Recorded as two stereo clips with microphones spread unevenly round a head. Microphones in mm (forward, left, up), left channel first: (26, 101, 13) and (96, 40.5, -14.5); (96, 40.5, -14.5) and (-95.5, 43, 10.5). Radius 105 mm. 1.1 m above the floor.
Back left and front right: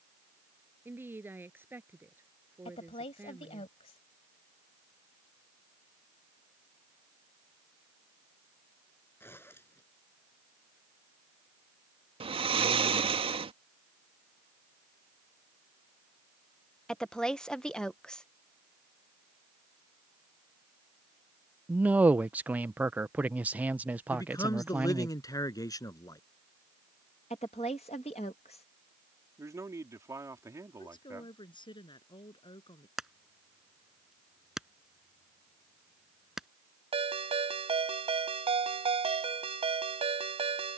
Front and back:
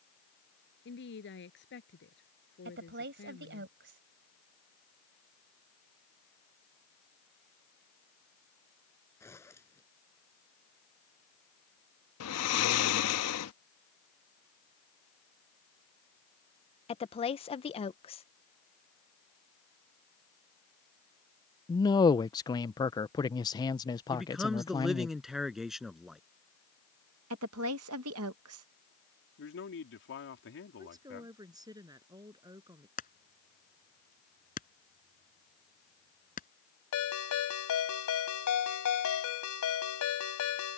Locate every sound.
0.8 s a woman speaking: 25° left
2.6 s a woman speaking: 155° left
9.2 s a zipper: 75° left
12.2 s snoring: 15° right
16.9 s a woman speaking: 45° left
21.7 s a man speaking: 35° right
24.1 s a man speaking: 90° left
27.3 s a woman speaking: 165° right
29.4 s a man speaking: 15° left
30.8 s a woman speaking: 110° left
33.0 s hammering: 45° left
36.9 s a ringtone: 20° right